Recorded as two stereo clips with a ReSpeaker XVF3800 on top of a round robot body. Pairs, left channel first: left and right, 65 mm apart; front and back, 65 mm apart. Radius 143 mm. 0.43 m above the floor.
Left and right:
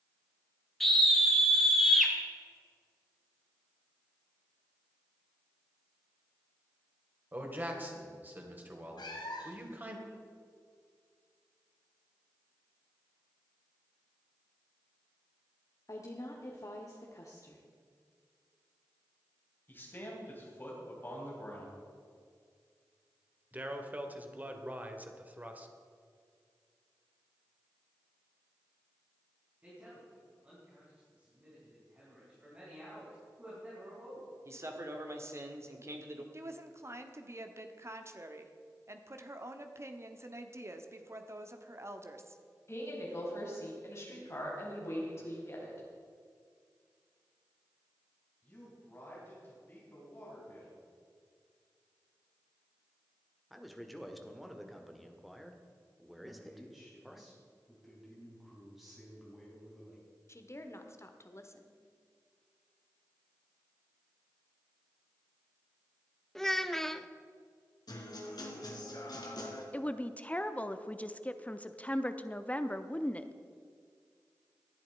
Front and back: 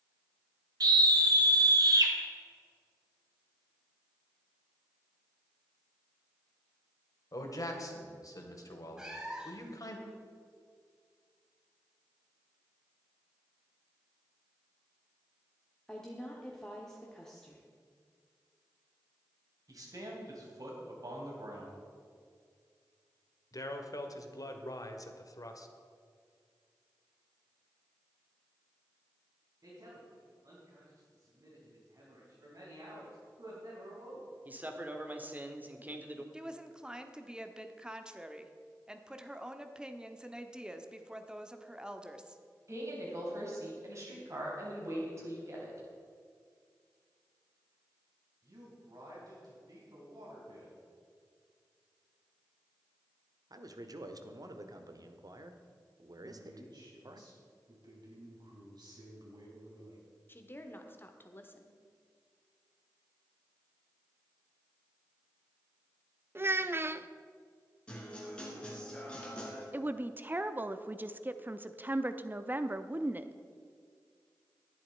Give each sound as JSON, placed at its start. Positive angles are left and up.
{"t": 0.8, "sound": "a scream", "azimuth_deg": 180, "distance_m": 3.0}
{"t": 7.3, "sound": "a man speaking", "azimuth_deg": -30, "distance_m": 3.0}
{"t": 9.0, "sound": "a cat meowing", "azimuth_deg": 100, "distance_m": 1.1}
{"t": 15.9, "sound": "a woman speaking", "azimuth_deg": 80, "distance_m": 1.6}
{"t": 19.7, "sound": "a man speaking", "azimuth_deg": 150, "distance_m": 3.5}
{"t": 23.5, "sound": "a man speaking", "azimuth_deg": -25, "distance_m": 1.8}
{"t": 29.6, "sound": "a man speaking", "azimuth_deg": -155, "distance_m": 5.5}
{"t": 34.5, "sound": "a man speaking", "azimuth_deg": -120, "distance_m": 1.9}
{"t": 36.3, "sound": "a woman speaking", "azimuth_deg": -105, "distance_m": 1.3}
{"t": 42.7, "sound": "a woman speaking", "azimuth_deg": 140, "distance_m": 4.0}
{"t": 48.4, "sound": "a man speaking", "azimuth_deg": 150, "distance_m": 5.0}
{"t": 53.5, "sound": "a man speaking", "azimuth_deg": -175, "distance_m": 1.4}
{"t": 56.2, "sound": "a man speaking", "azimuth_deg": -175, "distance_m": 5.0}
{"t": 60.3, "sound": "a woman speaking", "azimuth_deg": 55, "distance_m": 1.5}
{"t": 66.3, "sound": "a child speaking", "azimuth_deg": 170, "distance_m": 0.7}
{"t": 67.9, "sound": "a guitar", "azimuth_deg": 80, "distance_m": 2.0}
{"t": 69.7, "sound": "a woman speaking", "azimuth_deg": 145, "distance_m": 0.8}